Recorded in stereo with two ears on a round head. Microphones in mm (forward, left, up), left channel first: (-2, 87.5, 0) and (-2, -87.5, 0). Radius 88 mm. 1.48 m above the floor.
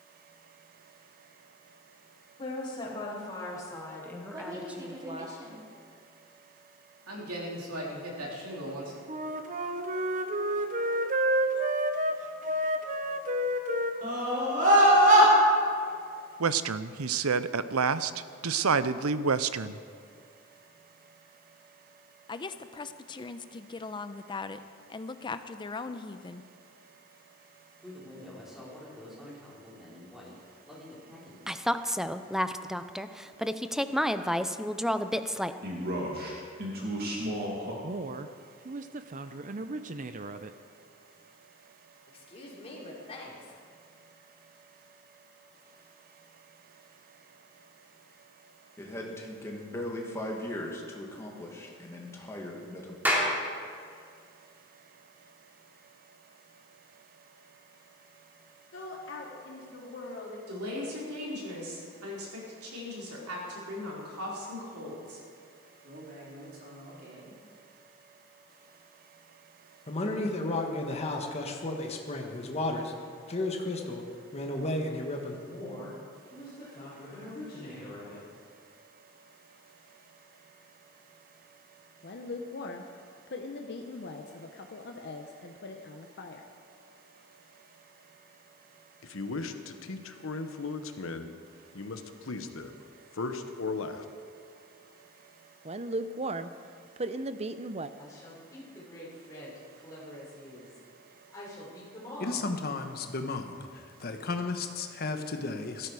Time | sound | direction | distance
2.4 | a woman speaking | 25° left (ahead or behind) | 5 m
4.3 | a woman speaking | 20° right (ahead or behind) | 4 m
7.1 | a man speaking | 90° right | 3.5 m
9.1 | a flute | 40° right (ahead or behind) | 0.9 m
14.0 | a scream | 45° right (ahead or behind) | 5 m
16.4 | a man speaking | 80° right | 0.6 m
22.3 | a woman speaking | 25° left (ahead or behind) | 0.6 m
27.8 | a man speaking | centre (ahead or behind) | 4 m
31.5 | a woman speaking | 5° right (ahead or behind) | 0.5 m
35.6 | a man speaking | 50° right (ahead or behind) | 2.5 m
37.8 | a woman speaking | 40° right (ahead or behind) | 0.5 m
42.1 | a woman speaking | 30° left (ahead or behind) | 3.5 m
48.8 | a man speaking | 15° left (ahead or behind) | 2 m
53.0 | a clap | 10° right (ahead or behind) | 3 m
58.7 | a woman speaking | 65° left (ahead or behind) | 4 m
60.5 | a woman speaking | 85° right | 4.5 m
65.8 | a man speaking | 50° right (ahead or behind) | 4.5 m
69.9 | a man speaking | 30° left (ahead or behind) | 1.6 m
75.5 | a woman speaking | 25° left (ahead or behind) | 6 m
82.0 | a woman speaking | 55° left (ahead or behind) | 0.9 m
89.0 | a man speaking | 75° left (ahead or behind) | 1.2 m
95.7 | a woman speaking | 30° right (ahead or behind) | 0.6 m
98.0 | a woman speaking | 15° left (ahead or behind) | 5 m
102.2 | a man speaking | 50° left (ahead or behind) | 1.2 m